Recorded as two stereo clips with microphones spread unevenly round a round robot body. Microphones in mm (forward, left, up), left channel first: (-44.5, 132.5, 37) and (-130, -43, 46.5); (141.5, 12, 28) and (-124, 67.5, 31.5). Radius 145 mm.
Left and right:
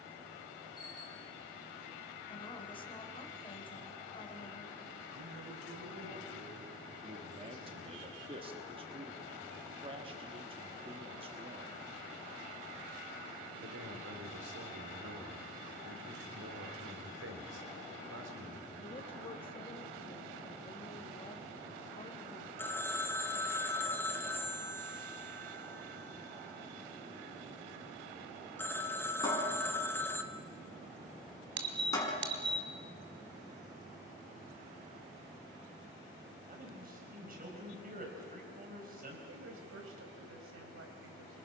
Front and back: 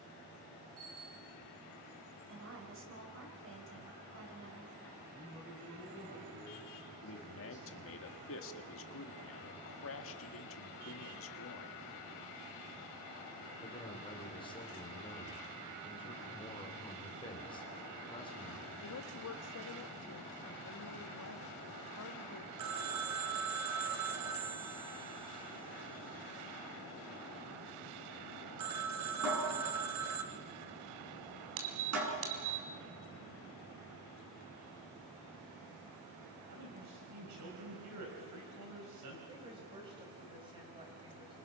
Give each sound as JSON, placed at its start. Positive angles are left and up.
{"t": 0.8, "sound": "a bicycle bell", "azimuth_deg": 130, "distance_m": 7.0}
{"t": 2.3, "sound": "a woman speaking", "azimuth_deg": 130, "distance_m": 5.0}
{"t": 5.2, "sound": "a man speaking", "azimuth_deg": -115, "distance_m": 7.5}
{"t": 7.0, "sound": "a man speaking", "azimuth_deg": -50, "distance_m": 1.5}
{"t": 13.6, "sound": "a man speaking", "azimuth_deg": -85, "distance_m": 3.5}
{"t": 18.8, "sound": "a woman speaking", "azimuth_deg": 0, "distance_m": 1.1}
{"t": 22.6, "sound": "a phone ringing", "azimuth_deg": 145, "distance_m": 1.6}
{"t": 29.2, "sound": "a cupboard door", "azimuth_deg": 135, "distance_m": 7.0}
{"t": 31.6, "sound": "a squeak", "azimuth_deg": -145, "distance_m": 3.0}
{"t": 36.5, "sound": "a man speaking", "azimuth_deg": -160, "distance_m": 4.5}
{"t": 39.3, "sound": "a woman speaking", "azimuth_deg": -120, "distance_m": 4.5}